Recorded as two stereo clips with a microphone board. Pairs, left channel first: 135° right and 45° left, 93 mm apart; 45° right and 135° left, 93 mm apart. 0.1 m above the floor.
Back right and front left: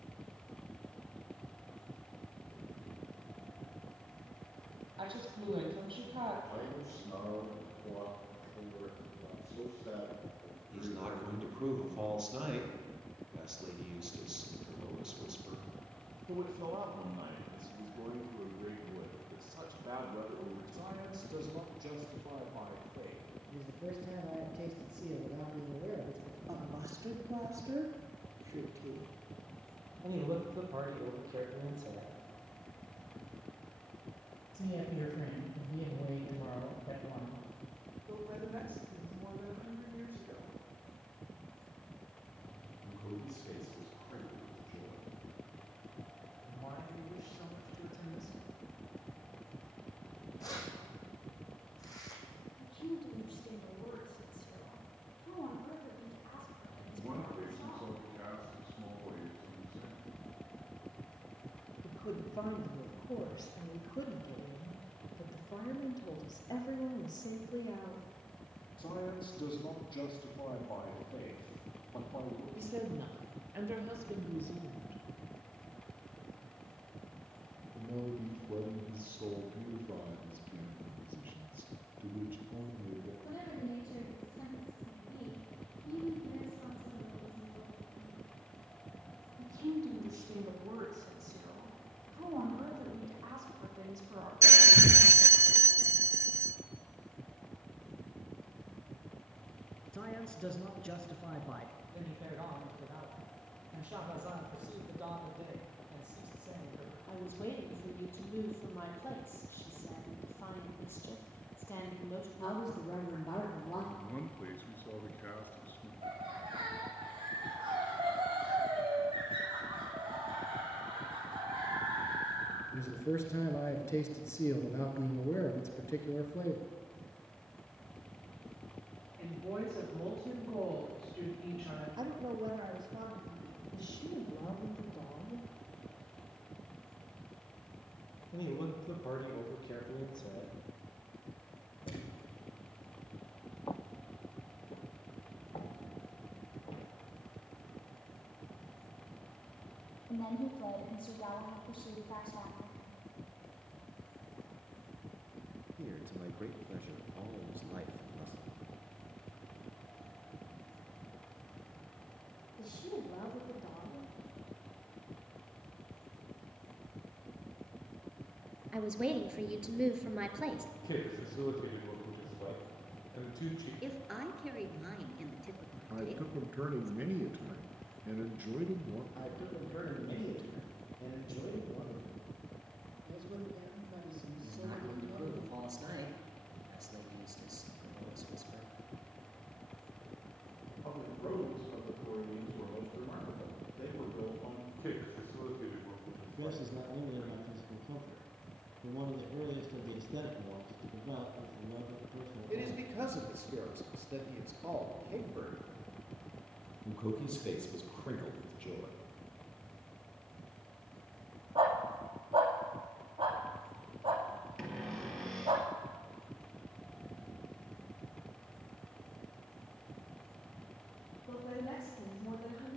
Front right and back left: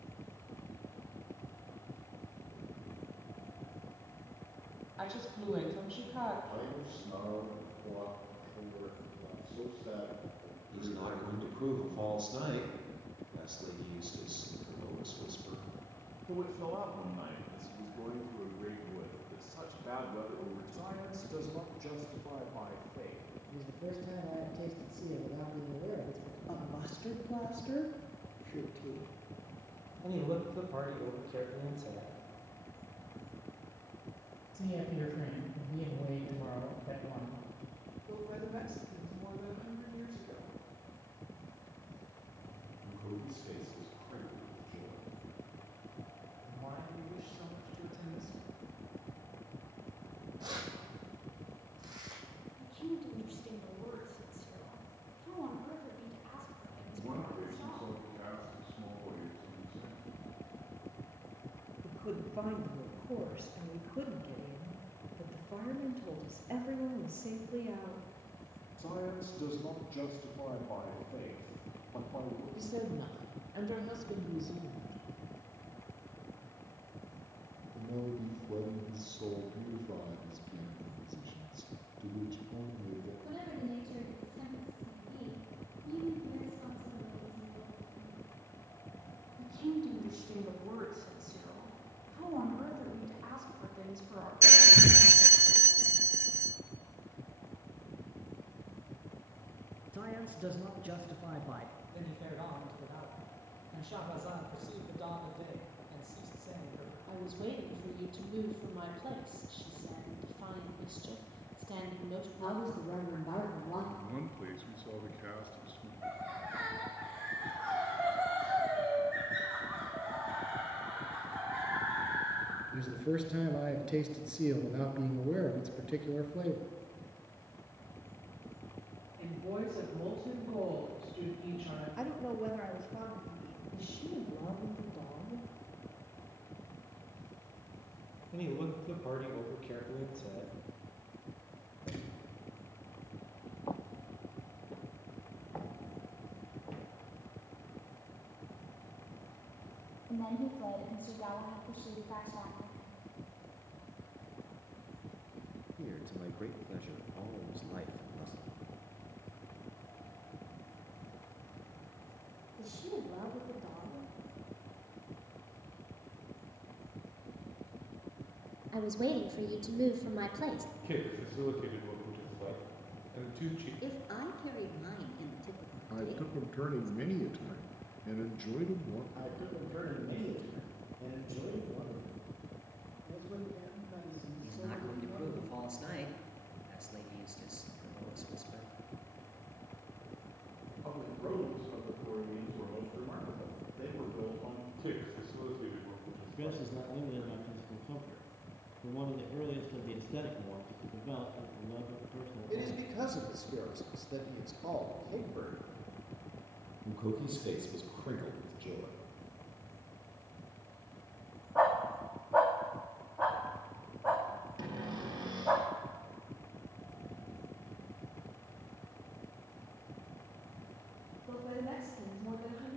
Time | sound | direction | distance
5.0 | a woman speaking | 60° left | 4.5 m
6.5 | a man speaking | 170° left | 6.5 m
10.7 | a man speaking | 125° left | 3.5 m
16.3 | a man speaking | 85° left | 3.5 m
20.7 | a man speaking | 80° left | 4.5 m
23.5 | a man speaking | 115° left | 2 m
26.5 | a woman speaking | 15° left | 1.5 m
30.0 | a man speaking | 90° left | 3.5 m
34.5 | a man speaking | 100° right | 4.5 m
38.1 | a woman speaking | 115° left | 6 m
42.8 | a man speaking | 175° left | 6 m
46.5 | a man speaking | 175° left | 5 m
50.4 | keys jangling | 175° left | 3 m
52.6 | a woman speaking | 140° right | 3.5 m
56.9 | a man speaking | 130° left | 7 m
61.8 | a woman speaking | 165° right | 2 m
68.8 | a man speaking | 110° right | 3 m
72.5 | a woman speaking | 105° left | 2 m
77.8 | a man speaking | 110° left | 2.5 m
83.2 | a woman speaking | 175° left | 4 m
89.4 | a woman speaking | 95° left | 5 m
94.4 | a bell | 90° left | 0.6 m
99.9 | a man speaking | 165° left | 1.2 m
101.9 | a man speaking | 115° left | 3.5 m
107.1 | a woman speaking | 160° left | 3 m
112.4 | a woman speaking | 90° right | 2 m
113.9 | a man speaking | 175° right | 1.4 m
116.0 | laughter | 70° left | 4.5 m
122.7 | a man speaking | 155° right | 1.9 m
129.2 | a woman speaking | 135° left | 7.5 m
132.0 | a woman speaking | 55° left | 1.9 m
133.7 | a woman speaking | 105° right | 2.5 m
138.3 | a man speaking | 120° right | 2.5 m
141.9 | a thud | 120° right | 2 m
143.7 | footsteps | 85° right | 0.6 m
150.1 | a woman speaking | 115° right | 4.5 m
155.8 | a man speaking | 90° left | 1.5 m
162.6 | a woman speaking | 175° right | 4 m
168.7 | a woman speaking | 120° left | 1.6 m
170.8 | a man speaking | 165° right | 3 m
173.8 | a woman speaking | 40° right | 1.5 m
175.9 | a man speaking | 5° left | 1.1 m
179.2 | a man speaking | 170° right | 4 m
183.1 | a man speaking | 70° left | 3.5 m
184.4 | a man speaking | 60° left | 2.5 m
190.7 | a man speaking | 155° right | 5.5 m
194.7 | a man speaking | 155° left | 4 m
196.4 | a man speaking | 25° left | 2 m
202.5 | a man speaking | 105° left | 2 m
206.8 | a man speaking | 145° left | 3 m
211.6 | a dog barking | 60° left | 2.5 m
214.6 | a cupboard door | 140° left | 1.8 m
221.3 | a woman speaking | 155° right | 3.5 m